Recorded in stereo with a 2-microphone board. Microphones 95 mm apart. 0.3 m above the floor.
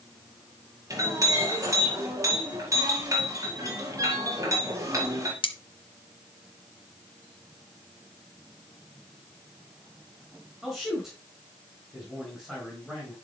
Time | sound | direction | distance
0.9 | a clink | 35° right (ahead or behind) | 4.5 m
5.4 | cutlery clinking | 60° left (ahead or behind) | 0.9 m
10.6 | a man speaking | 5° right (ahead or behind) | 4.5 m